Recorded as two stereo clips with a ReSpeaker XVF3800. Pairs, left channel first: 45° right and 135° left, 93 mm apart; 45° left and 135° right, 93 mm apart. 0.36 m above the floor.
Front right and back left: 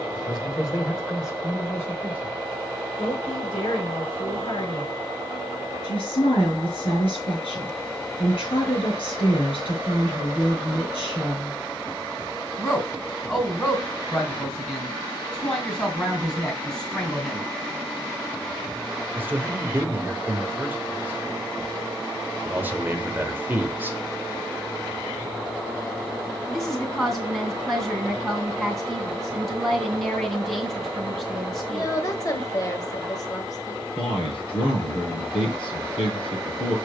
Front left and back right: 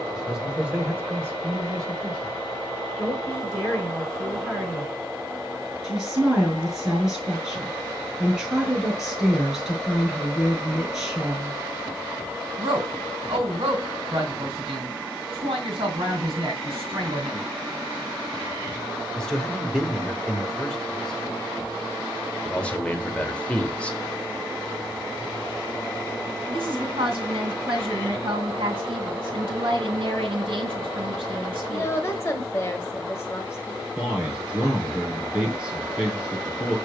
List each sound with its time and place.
0.1 s a man speaking: 45° right, 1.8 m; by 2.5 s 115° right, 1.9 m
3.0 s a woman speaking: 75° right, 5 m
5.8 s a woman speaking: 50° right, 3.5 m
12.6 s a man speaking: 120° right, 2.5 m
19.1 s a man speaking: 120° left, 1.0 m
22.4 s a man speaking: 100° left, 1.0 m
26.5 s a woman speaking: 130° right, 2.5 m
31.7 s a woman speaking: 10° right, 1.5 m
34.0 s a man speaking: 60° right, 5 m